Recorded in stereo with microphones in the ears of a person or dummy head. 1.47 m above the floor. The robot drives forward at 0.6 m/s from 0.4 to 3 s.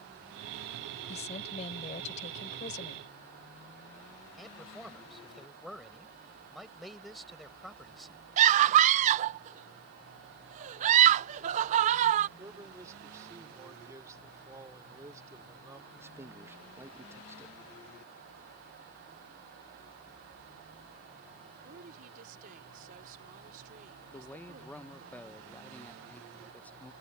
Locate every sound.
1.1 s a woman speaking: 35° left (ahead or behind); by 3.1 s 40° left (ahead or behind)
4.4 s a man speaking: 5° left (ahead or behind)
8.4 s a scream: 45° right (ahead or behind)
12.4 s a man speaking: 20° right (ahead or behind)
15.9 s a man speaking: 10° right (ahead or behind)
21.6 s a woman speaking: 50° right (ahead or behind)
24.1 s a man speaking: 5° left (ahead or behind)